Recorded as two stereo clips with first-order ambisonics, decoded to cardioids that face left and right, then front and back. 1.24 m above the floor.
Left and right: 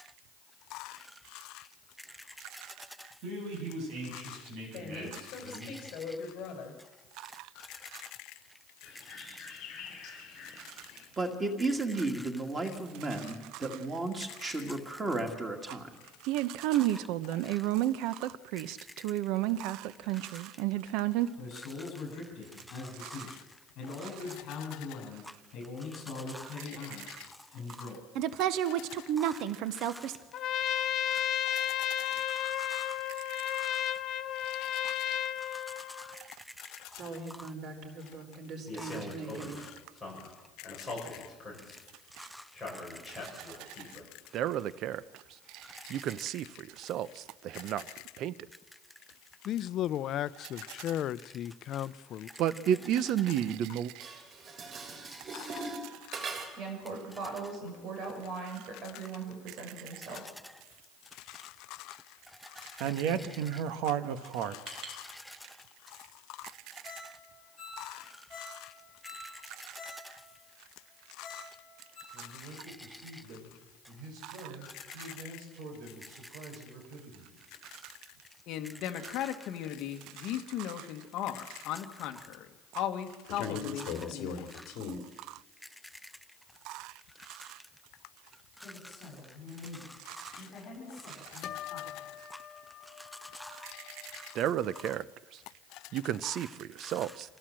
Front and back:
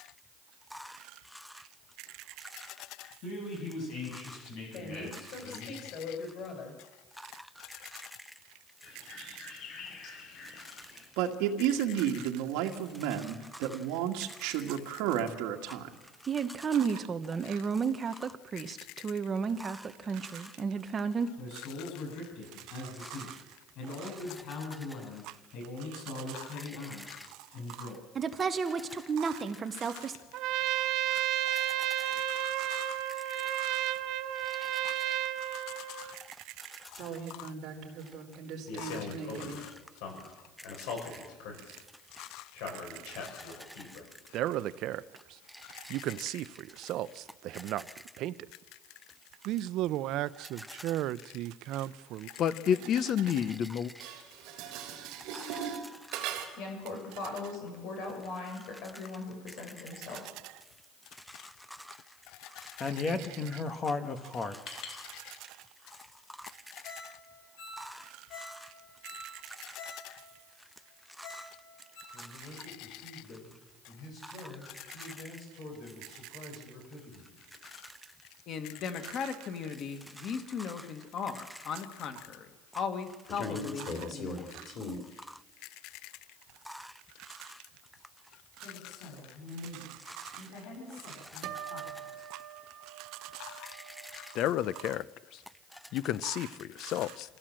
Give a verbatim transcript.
Clearly he was anxious to make amends for the speak so of your brother. But it is indeed in the life of men that wants should recur after a time. He had come, he told them, a Roman Catholic priest to a Roman Catholic country, and had found him. Their souls were drifting as the sea, and all good towns and land they only saw with heavy eyes and broke. And a pleasure which took nothing from self-respect. Sally had gone back to her book and disdained to make it. And assaulted his curtains, shot her in the chest with a keeper. There are the characters. You can see for yourselves that they have not been painted. These little acts of charity count for... But it is a need in the... He uncorked bottles and poured out wine for everyone who presented himself. And yet in her heart of hearts, in democratic communities, these two notions are, on the contrary, always palpably consistent. There are the characters. You can see for yourselves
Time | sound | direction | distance
3.2 | a man speaking | 50° right | 9.5 m
4.7 | a woman speaking | 45° left | 5 m
8.8 | a bird | 50° left | 6 m
11.2 | a man speaking | 160° right | 2 m
16.3 | a woman speaking | 110° right | 1.0 m
21.4 | a man speaking | 40° left | 9 m
28.1 | a woman speaking | 115° right | 1.0 m
30.3 | a trumpet | 140° left | 0.8 m
37.0 | a woman speaking | 135° right | 4 m
38.7 | a man speaking | 5° left | 7 m
44.3 | a man speaking | 135° right | 0.6 m
49.5 | a man speaking | 140° left | 0.5 m
52.4 | a man speaking | 50° right | 0.9 m
54.0 | dishes clattering | 145° right | 3.5 m
56.6 | a woman speaking | 40° right | 6.5 m
62.8 | a man speaking | 70° right | 1.6 m
64.7 | a clink | 40° right | 3 m
66.8 | a ringtone | 5° left | 5.5 m
72.1 | a man speaking | 55° right | 6.5 m
78.5 | a man speaking | 50° left | 1.8 m
83.3 | a man speaking | 50° left | 3 m
88.6 | a woman speaking | 30° left | 7.5 m
91.4 | a guitar | 145° left | 1.2 m
94.3 | a man speaking | 45° right | 0.6 m